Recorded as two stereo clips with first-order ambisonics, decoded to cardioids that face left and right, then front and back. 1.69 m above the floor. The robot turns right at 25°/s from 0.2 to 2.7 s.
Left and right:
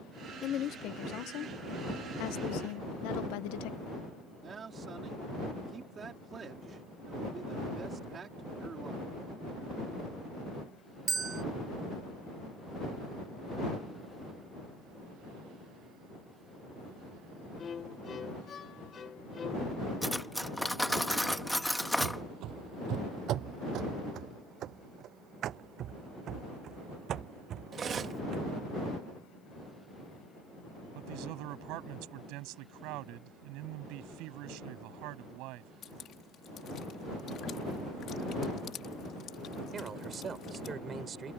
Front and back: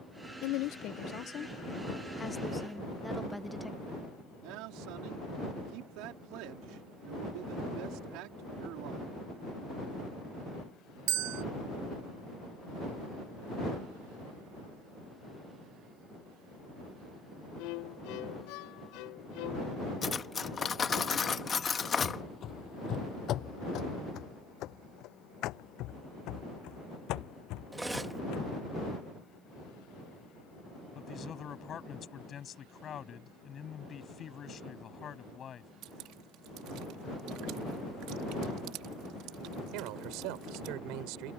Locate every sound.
0.4 s a woman speaking: 30° left; by 3.7 s 90° left
4.4 s a man speaking: 155° right
11.1 s a bell: 155° right
17.6 s a violin: 25° left
20.0 s cutlery clinking: straight ahead
22.0 s running footsteps: 60° right; by 28.5 s 35° right
27.7 s cutlery clinking: 105° right
30.9 s a man speaking: 65° right
35.8 s dripping: 145° left
39.7 s a man speaking: 155° right